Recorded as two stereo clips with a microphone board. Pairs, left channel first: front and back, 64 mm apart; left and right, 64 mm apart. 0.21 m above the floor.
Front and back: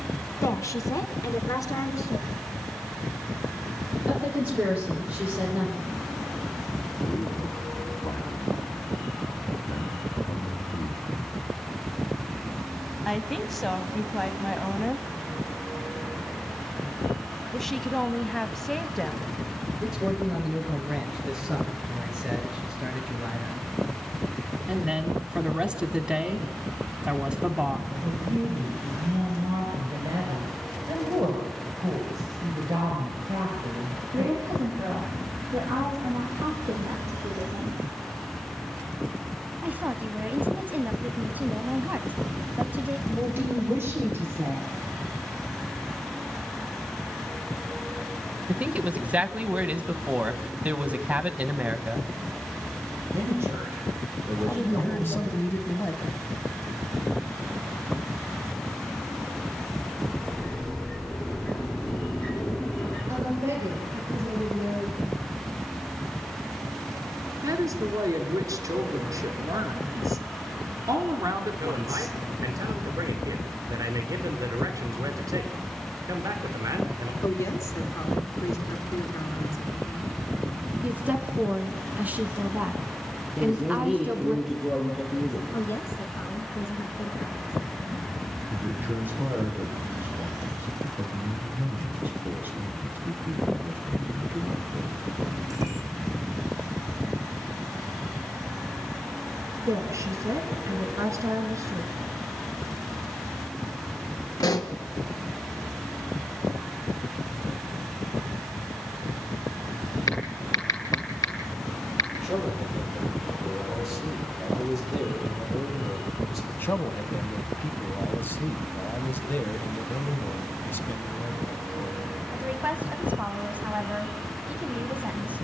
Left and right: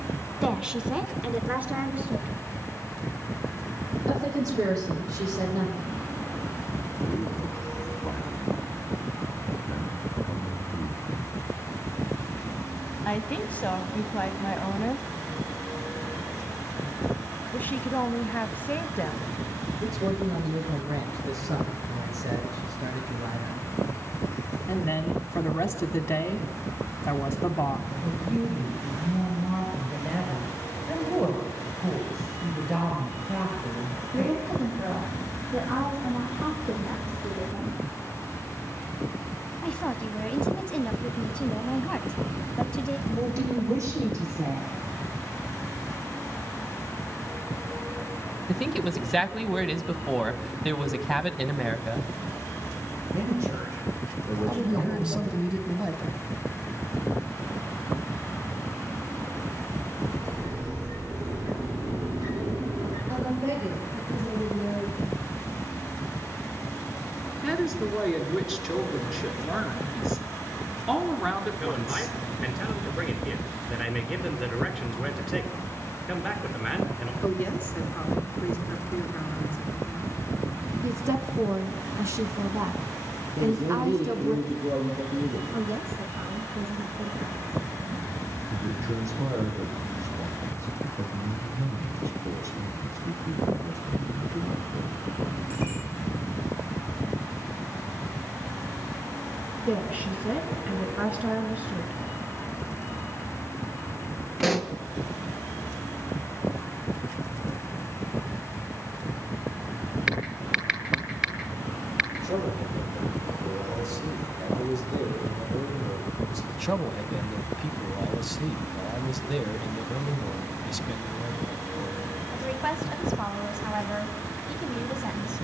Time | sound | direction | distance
0.4 | a woman speaking | 10° right | 1.4 m
4.1 | a woman speaking | 110° right | 10 m
7.0 | a man speaking | 25° left | 2.5 m
13.1 | a woman speaking | 85° left | 1.2 m
17.5 | a woman speaking | 80° left | 1.0 m
19.8 | a man speaking | 100° right | 4.5 m
24.7 | a woman speaking | 110° left | 1.2 m
27.9 | a woman speaking | 170° right | 4.5 m
34.1 | a woman speaking | 140° right | 8.5 m
39.6 | a woman speaking | 150° left | 1.4 m
43.1 | a woman speaking | 125° right | 9.5 m
48.5 | a man speaking | 175° left | 1.0 m
53.1 | a man speaking | 130° right | 8.5 m
54.5 | a man speaking | 25° right | 2.0 m
60.0 | a sliding door | 75° right | 8.5 m
63.1 | a woman speaking | 135° right | 5 m
67.4 | a woman speaking | 175° right | 2.5 m
71.6 | a man speaking | 175° right | 3 m
77.2 | a woman speaking | 25° left | 2.5 m
80.8 | a woman speaking | 120° right | 2 m
83.4 | a woman speaking | 90° right | 4.5 m
85.5 | a woman speaking | 50° right | 2 m
88.5 | a man speaking | 120° right | 5 m
95.5 | a bicycle bell | 150° right | 9 m
99.7 | a woman speaking | 155° right | 3 m
104.4 | a pop | straight ahead | 1.7 m
110.1 | typing on a keyboard | 15° right | 3 m
112.1 | a man speaking | 90° right | 6 m
116.5 | a man speaking | 5° right | 1.1 m
122.3 | a woman speaking | 155° right | 1.2 m